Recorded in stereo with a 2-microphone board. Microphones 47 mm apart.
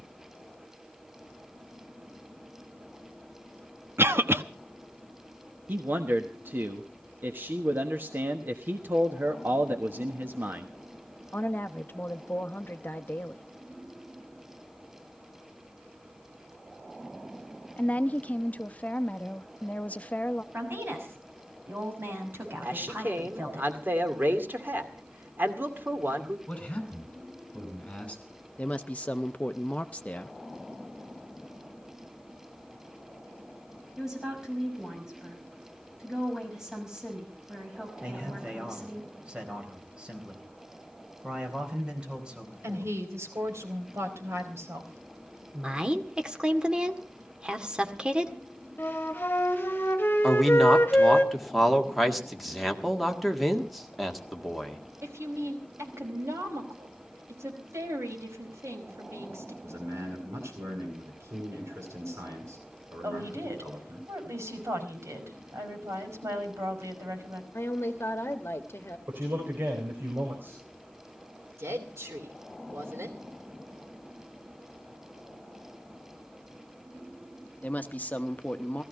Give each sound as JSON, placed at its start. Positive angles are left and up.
{"t": 4.0, "sound": "a cough", "side_deg": -55, "distance_m": 1.1}
{"t": 5.7, "sound": "a man speaking", "side_deg": -45, "distance_m": 1.2}
{"t": 11.3, "sound": "a woman speaking", "side_deg": 40, "distance_m": 0.8}
{"t": 17.8, "sound": "a woman speaking", "side_deg": 30, "distance_m": 0.8}
{"t": 20.5, "sound": "a woman speaking", "side_deg": -50, "distance_m": 5.5}
{"t": 22.6, "sound": "a man speaking", "side_deg": -45, "distance_m": 2.0}
{"t": 26.5, "sound": "a man speaking", "side_deg": 25, "distance_m": 5.0}
{"t": 28.6, "sound": "a woman speaking", "side_deg": 30, "distance_m": 0.5}
{"t": 34.0, "sound": "a woman speaking", "side_deg": -10, "distance_m": 6.5}
{"t": 38.0, "sound": "a man speaking", "side_deg": -20, "distance_m": 4.0}
{"t": 42.6, "sound": "a woman speaking", "side_deg": -75, "distance_m": 3.5}
{"t": 45.5, "sound": "a woman speaking", "side_deg": -20, "distance_m": 1.8}
{"t": 48.8, "sound": "a flute", "side_deg": 45, "distance_m": 1.7}
{"t": 50.2, "sound": "a man speaking", "side_deg": 0, "distance_m": 1.8}
{"t": 55.0, "sound": "a woman speaking", "side_deg": -80, "distance_m": 4.5}
{"t": 59.6, "sound": "a man speaking", "side_deg": -75, "distance_m": 8.0}
{"t": 63.0, "sound": "a woman speaking", "side_deg": -80, "distance_m": 5.5}
{"t": 67.5, "sound": "a woman speaking", "side_deg": 60, "distance_m": 1.1}
{"t": 69.1, "sound": "a man speaking", "side_deg": -45, "distance_m": 4.0}
{"t": 71.6, "sound": "a woman speaking", "side_deg": -75, "distance_m": 3.0}
{"t": 77.6, "sound": "a woman speaking", "side_deg": 35, "distance_m": 1.1}